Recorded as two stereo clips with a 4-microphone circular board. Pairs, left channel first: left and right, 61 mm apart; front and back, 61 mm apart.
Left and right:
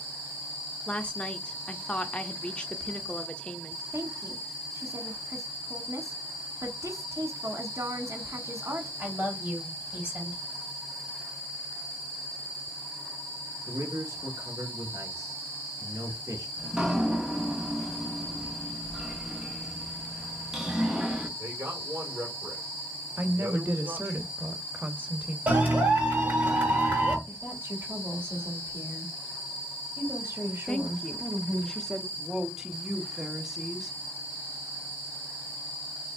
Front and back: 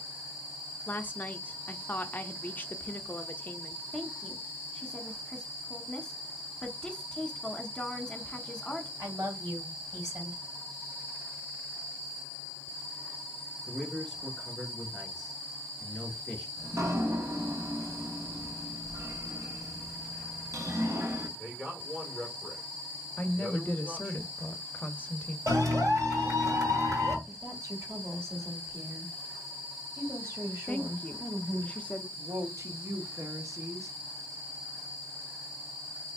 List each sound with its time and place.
0.9 s a woman speaking: 30° left, 0.7 m
3.9 s a woman speaking: 75° right, 1.1 m
9.0 s a woman speaking: 150° right, 3 m
13.7 s a man speaking: 95° right, 2 m
16.6 s dripping: 170° right, 1.0 m
21.4 s a man speaking: 125° right, 2.5 m
23.2 s a woman speaking: 45° right, 0.6 m
25.5 s a clap: 155° right, 2.5 m
27.3 s a woman speaking: 145° right, 2.5 m
30.7 s a woman speaking: 25° left, 0.6 m
32.2 s a woman speaking: 170° right, 1.0 m